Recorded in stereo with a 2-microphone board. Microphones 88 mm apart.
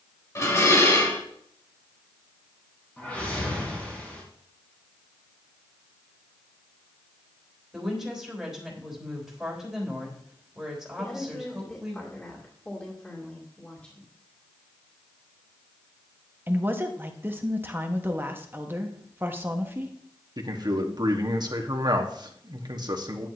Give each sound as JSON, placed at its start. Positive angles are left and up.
{"t": 0.3, "sound": "dishes clattering", "side_deg": 35, "distance_m": 2.0}
{"t": 3.0, "sound": "a whoosh", "side_deg": 15, "distance_m": 3.0}
{"t": 7.7, "sound": "a woman speaking", "side_deg": -5, "distance_m": 3.5}
{"t": 11.0, "sound": "a woman speaking", "side_deg": 15, "distance_m": 2.0}
{"t": 16.5, "sound": "a woman speaking", "side_deg": -25, "distance_m": 1.0}
{"t": 20.4, "sound": "a man speaking", "side_deg": -50, "distance_m": 1.2}